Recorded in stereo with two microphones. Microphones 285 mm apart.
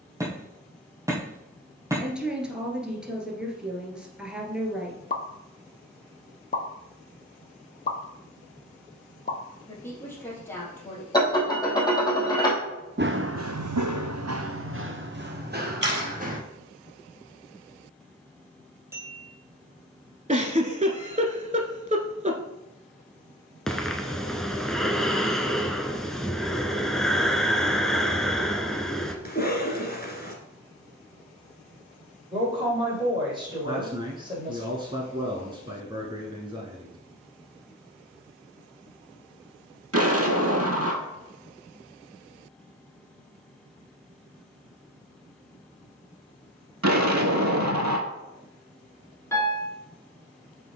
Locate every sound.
0.2 s hammering: 10° right (ahead or behind), 2 m
2.0 s a woman speaking: 5° right (ahead or behind), 1.8 m
5.1 s a pop: 30° left (ahead or behind), 0.5 m
9.7 s a woman speaking: 10° left (ahead or behind), 3 m
11.1 s dishes clattering: 15° left (ahead or behind), 2.5 m
13.0 s running footsteps: 40° right (ahead or behind), 0.7 m; by 16.4 s 30° right (ahead or behind), 2 m
15.8 s a camera shutter: 40° right (ahead or behind), 3 m
18.9 s a bell: 10° right (ahead or behind), 2.5 m
20.3 s a giggle: 25° right (ahead or behind), 0.9 m
23.7 s breathing: centre (ahead or behind), 0.8 m
29.2 s a cough: 35° left (ahead or behind), 1.5 m
32.3 s a woman speaking: 20° right (ahead or behind), 3.5 m
33.6 s a man speaking: 15° right (ahead or behind), 1.1 m
39.9 s an explosion: 60° right (ahead or behind), 1.2 m
46.8 s an explosion: 70° right (ahead or behind), 1.0 m
49.3 s a piano: 10° left (ahead or behind), 1.4 m